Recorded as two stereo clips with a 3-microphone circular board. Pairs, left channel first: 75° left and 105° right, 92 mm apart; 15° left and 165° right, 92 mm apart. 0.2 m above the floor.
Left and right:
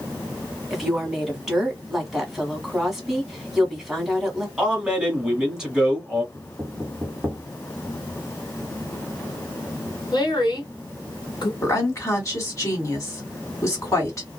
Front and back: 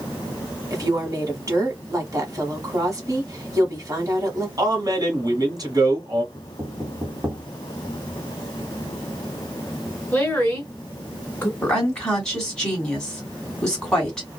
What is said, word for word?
If you are made of dirt, like that fellow Crosby, you'll be found out at le- Are men and women to go on? Larry? Cooper, unconscious genius, was quite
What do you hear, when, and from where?
0.7 s a woman speaking: 170° left, 1.4 m
4.6 s a man speaking: 175° left, 1.4 m
6.3 s knocking: 155° left, 1.6 m
10.1 s a woman speaking: 80° left, 1.7 m
11.6 s a woman speaking: 90° left, 1.9 m